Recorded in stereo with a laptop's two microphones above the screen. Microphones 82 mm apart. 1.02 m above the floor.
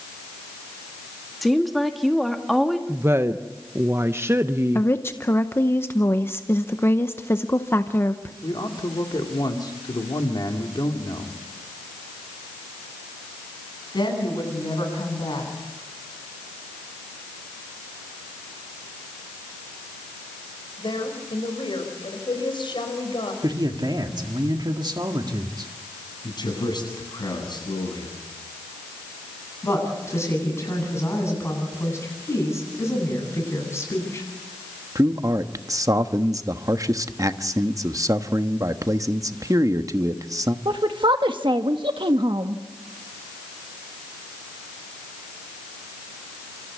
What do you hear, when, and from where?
1.4 s a woman speaking: centre (ahead or behind), 1.9 m
2.9 s a woman speaking: 30° right (ahead or behind), 0.8 m
4.8 s a woman speaking: 30° left (ahead or behind), 0.7 m
8.4 s a man speaking: 55° left (ahead or behind), 2 m
13.9 s a woman speaking: 65° left (ahead or behind), 9 m
20.8 s a woman speaking: 80° left, 6 m
23.4 s a man speaking: 60° right (ahead or behind), 1.9 m
26.2 s a man speaking: 60° left (ahead or behind), 8.5 m
29.6 s a woman speaking: 35° left (ahead or behind), 10 m
35.0 s a man speaking: 45° right (ahead or behind), 1.2 m
40.6 s a woman speaking: 80° right, 1.1 m